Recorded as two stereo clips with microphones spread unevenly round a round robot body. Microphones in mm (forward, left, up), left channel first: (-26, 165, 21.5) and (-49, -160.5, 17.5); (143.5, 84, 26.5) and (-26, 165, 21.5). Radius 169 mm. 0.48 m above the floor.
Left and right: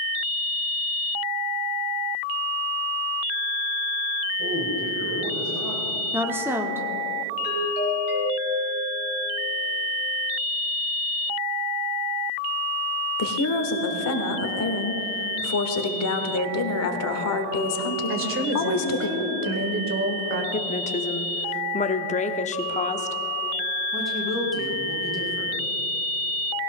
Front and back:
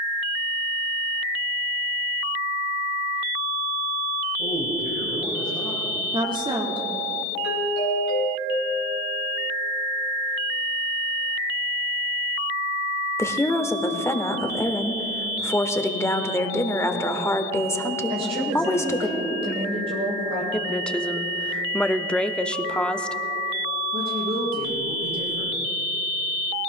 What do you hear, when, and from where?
4.4 s a man speaking: 130° right, 2.5 m; by 6.0 s 110° right, 2 m
6.1 s a woman speaking: 170° right, 1.3 m
7.4 s a doorbell: 60° right, 3.5 m
13.2 s a woman speaking: 50° left, 1.5 m
18.1 s a woman speaking: 140° right, 1.8 m
20.5 s a woman speaking: 55° left, 0.7 m
23.9 s a woman speaking: 175° left, 6 m